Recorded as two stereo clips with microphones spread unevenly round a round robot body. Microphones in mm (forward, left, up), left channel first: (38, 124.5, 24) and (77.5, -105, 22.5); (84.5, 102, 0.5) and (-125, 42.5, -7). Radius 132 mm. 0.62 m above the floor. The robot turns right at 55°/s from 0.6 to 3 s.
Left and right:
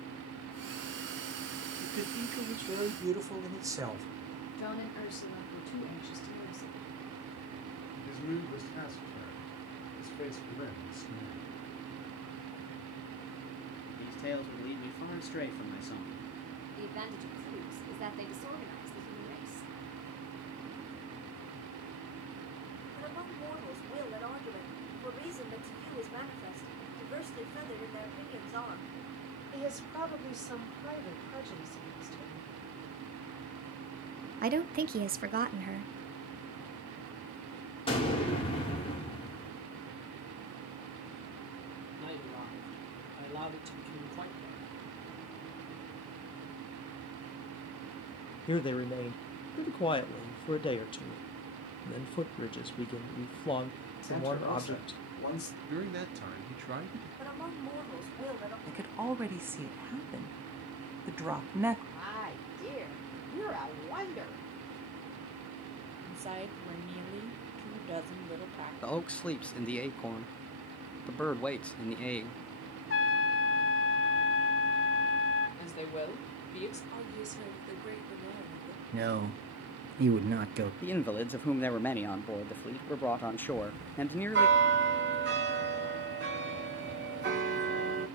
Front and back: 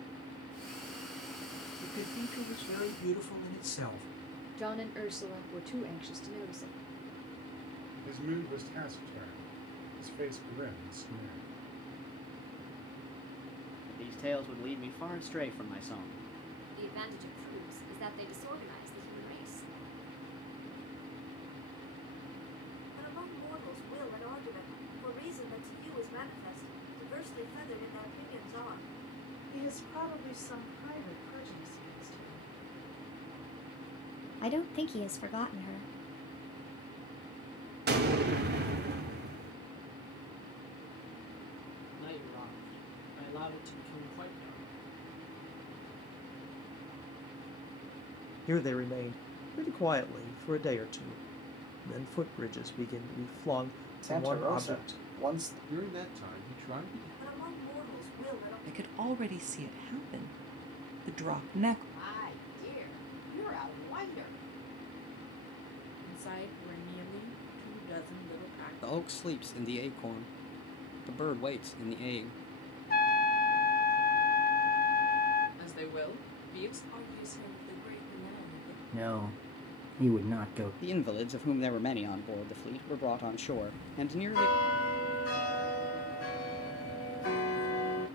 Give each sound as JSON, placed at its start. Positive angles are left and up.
{"t": 1.8, "sound": "a man speaking", "azimuth_deg": -70, "distance_m": 1.9}
{"t": 4.6, "sound": "a woman speaking", "azimuth_deg": 110, "distance_m": 1.3}
{"t": 8.1, "sound": "a man speaking", "azimuth_deg": 155, "distance_m": 2.5}
{"t": 13.9, "sound": "a man speaking", "azimuth_deg": 100, "distance_m": 1.1}
{"t": 16.7, "sound": "a woman speaking", "azimuth_deg": -140, "distance_m": 1.3}
{"t": 23.0, "sound": "a woman speaking", "azimuth_deg": -15, "distance_m": 5.0}
{"t": 29.5, "sound": "a woman speaking", "azimuth_deg": 0, "distance_m": 5.0}
{"t": 34.4, "sound": "a woman speaking", "azimuth_deg": -45, "distance_m": 0.7}
{"t": 37.9, "sound": "an explosion", "azimuth_deg": 165, "distance_m": 2.0}
{"t": 42.0, "sound": "a man speaking", "azimuth_deg": -15, "distance_m": 5.0}
{"t": 48.5, "sound": "a man speaking", "azimuth_deg": 75, "distance_m": 0.6}
{"t": 54.0, "sound": "a man speaking", "azimuth_deg": 130, "distance_m": 3.0}
{"t": 55.7, "sound": "a man speaking", "azimuth_deg": -105, "distance_m": 0.9}
{"t": 57.2, "sound": "a woman speaking", "azimuth_deg": 5, "distance_m": 4.0}
{"t": 58.7, "sound": "a woman speaking", "azimuth_deg": -155, "distance_m": 0.9}
{"t": 61.9, "sound": "a woman speaking", "azimuth_deg": 5, "distance_m": 1.8}
{"t": 66.0, "sound": "a woman speaking", "azimuth_deg": -25, "distance_m": 1.4}
{"t": 68.8, "sound": "a man speaking", "azimuth_deg": 20, "distance_m": 0.5}
{"t": 72.9, "sound": "a trumpet", "azimuth_deg": 65, "distance_m": 0.8}
{"t": 75.6, "sound": "a woman speaking", "azimuth_deg": 40, "distance_m": 2.0}
{"t": 76.9, "sound": "a woman speaking", "azimuth_deg": -40, "distance_m": 3.5}
{"t": 78.9, "sound": "a man speaking", "azimuth_deg": -85, "distance_m": 0.7}
{"t": 80.8, "sound": "a man speaking", "azimuth_deg": 25, "distance_m": 0.6}
{"t": 83.5, "sound": "a bell", "azimuth_deg": -40, "distance_m": 4.5}